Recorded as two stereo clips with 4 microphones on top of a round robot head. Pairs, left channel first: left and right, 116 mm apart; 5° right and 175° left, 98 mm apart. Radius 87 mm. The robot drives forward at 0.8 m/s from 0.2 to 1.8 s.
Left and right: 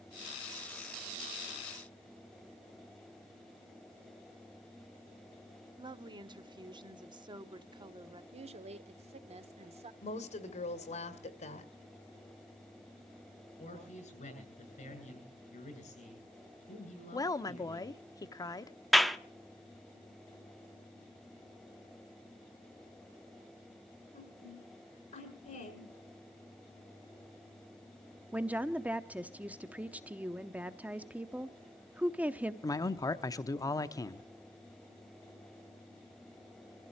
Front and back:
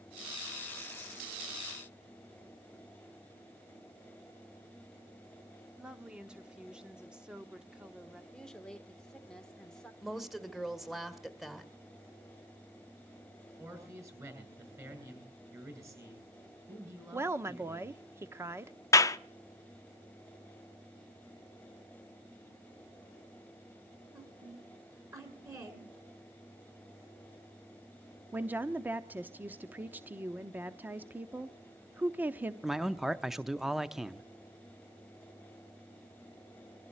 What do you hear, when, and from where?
5.8 s a woman speaking: 110° right, 1.2 m
8.3 s a woman speaking: 90° right, 1.2 m
10.0 s a woman speaking: 85° left, 1.9 m
13.6 s a man speaking: 110° left, 8 m
17.1 s a woman speaking: 125° left, 0.9 m
18.9 s a clap: straight ahead, 0.6 m
24.1 s a woman speaking: 115° left, 7 m
28.3 s a woman speaking: 150° right, 0.8 m
32.6 s a man speaking: 90° left, 0.7 m